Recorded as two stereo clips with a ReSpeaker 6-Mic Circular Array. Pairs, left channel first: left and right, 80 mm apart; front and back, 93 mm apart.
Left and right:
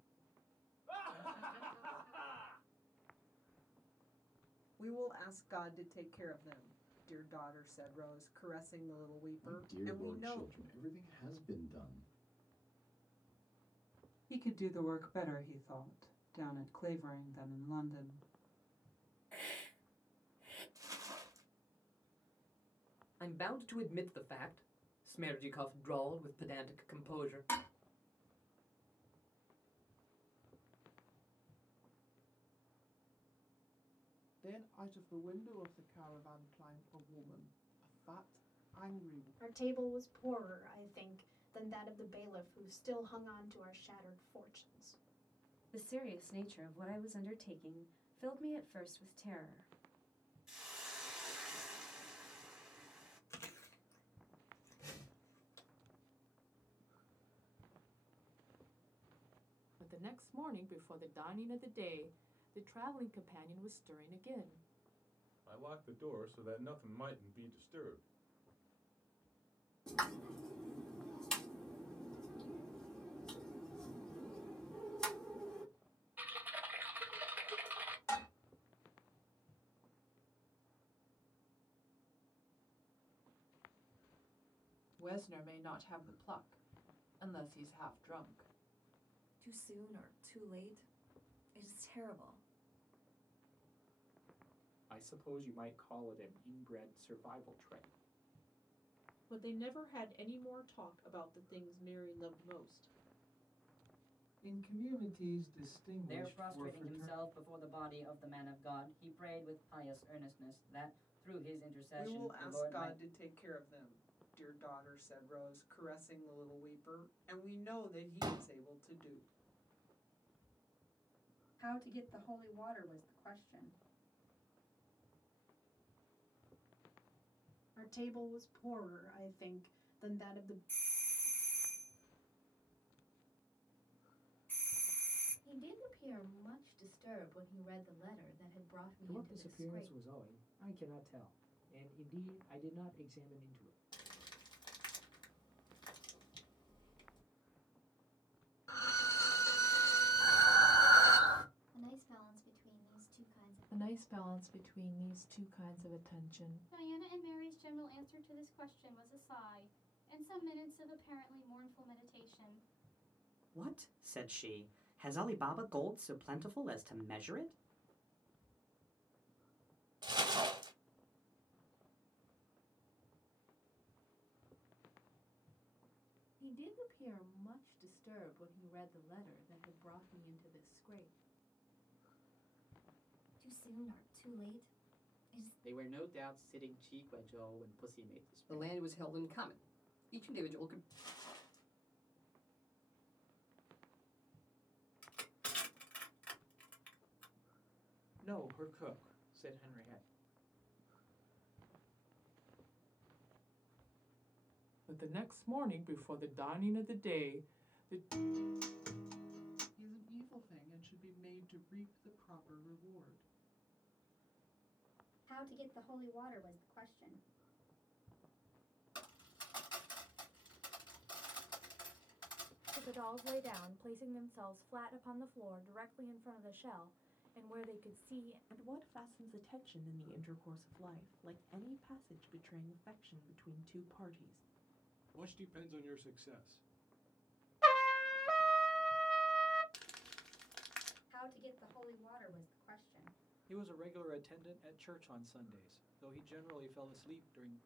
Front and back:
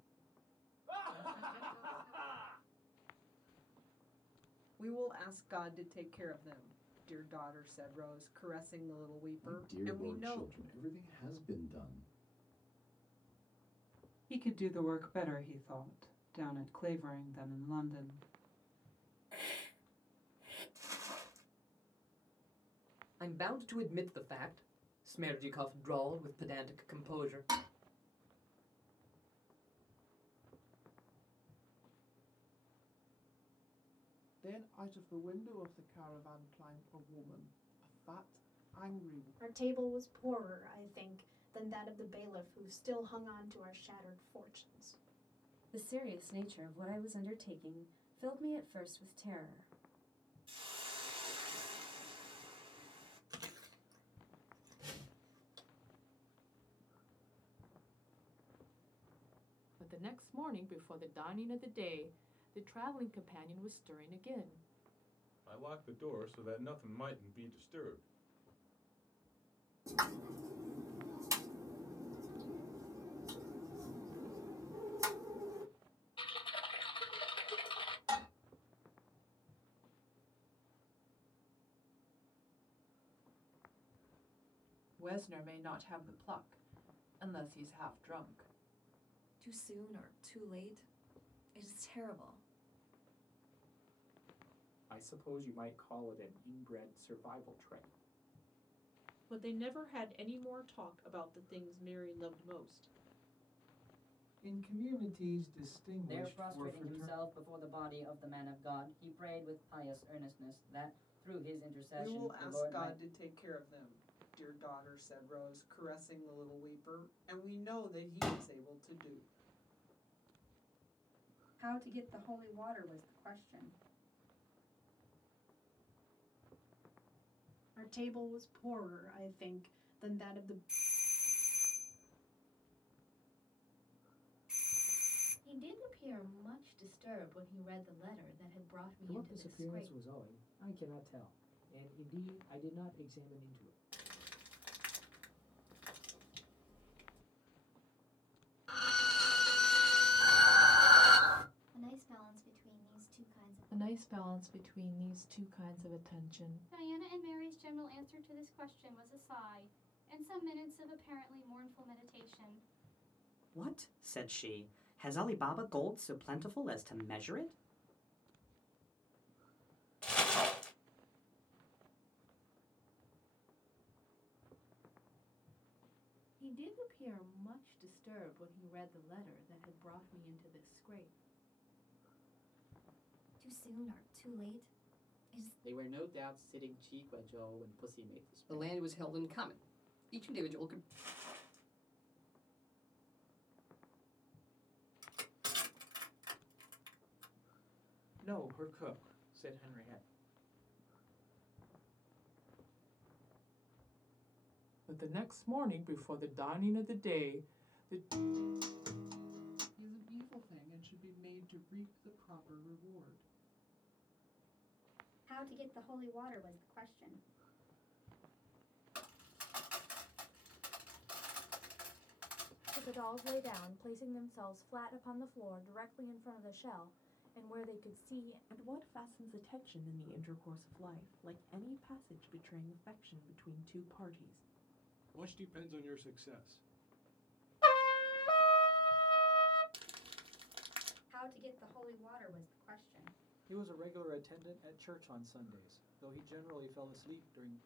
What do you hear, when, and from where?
0.9 s laughter: 150° left, 1.8 m; by 2.6 s 130° left, 1.2 m
4.8 s a woman speaking: 115° left, 0.8 m
9.4 s a man speaking: 60° left, 1.0 m
14.3 s a woman speaking: 70° left, 0.9 m
19.3 s a hiss: 150° left, 1.8 m
20.8 s crumpling: 130° right, 0.6 m
23.2 s a man speaking: 140° left, 0.9 m
27.5 s dishes clattering: 145° left, 0.6 m
34.4 s a woman speaking: 45° left, 0.6 m
39.4 s a woman speaking: 130° left, 1.7 m
45.7 s a woman speaking: 165° left, 1.3 m
50.5 s a hiss: 175° right, 0.9 m
53.3 s chewing: 140° left, 0.6 m
54.8 s a whoosh: 135° left, 1.6 m
59.8 s a woman speaking: 120° right, 0.6 m
65.5 s a man speaking: 105° right, 0.9 m
69.9 s a pop: 165° left, 0.8 m
76.2 s typing on a keyboard: 20° right, 0.5 m
78.1 s dishes clattering: 145° left, 1.5 m
85.0 s a woman speaking: 110° left, 2 m
89.4 s a woman speaking: 105° right, 1.0 m
94.9 s a man speaking: 20° left, 1.0 m
99.3 s a woman speaking: 95° left, 1.1 m
104.4 s a man speaking: 105° left, 2 m
106.1 s a man speaking: 145° left, 1.9 m
112.0 s a woman speaking: 35° left, 1.1 m
118.2 s a pop: 85° right, 0.8 m
121.6 s a woman speaking: 125° left, 1.8 m
127.8 s a woman speaking: 75° left, 1.2 m
130.7 s a doorbell: 105° left, 0.9 m
135.4 s a woman speaking: 105° left, 2.0 m
139.1 s a man speaking: 5° left, 0.9 m
143.9 s crumpling: 105° left, 1.2 m
148.7 s a violin: 85° left, 0.6 m
150.2 s breathing: 115° left, 1.7 m
151.7 s a woman speaking: 95° left, 1.4 m
153.7 s a woman speaking: 120° left, 0.5 m
156.7 s a woman speaking: 110° left, 2 m
163.6 s a man speaking: 55° right, 0.6 m
170.0 s crumpling: 80° right, 0.7 m
176.4 s a woman speaking: 60° left, 0.8 m
183.4 s a woman speaking: 90° left, 1.5 m
185.6 s a man speaking: 170° left, 1.5 m
188.5 s a man speaking: 90° left, 1.0 m
190.9 s crumpling: 115° left, 0.7 m
195.0 s crushing: 160° left, 1.3 m
198.2 s a woman speaking: 135° right, 0.8 m
204.9 s a woman speaking: 140° right, 0.6 m
208.1 s a guitar: 165° left, 0.8 m
209.8 s a woman speaking: 160° left, 1.8 m
215.3 s a woman speaking: 110° left, 1.5 m
218.9 s a dropped coin: 105° left, 1.8 m
222.8 s a woman speaking: 35° right, 0.6 m
228.5 s a woman speaking: 15° left, 0.6 m
235.1 s a man speaking: 130° right, 0.6 m
237.6 s a trumpet: straight ahead, 0.7 m
239.7 s crumpling: 170° left, 0.6 m
241.1 s a woman speaking: 105° left, 1.9 m
243.5 s a man speaking: 170° right, 0.6 m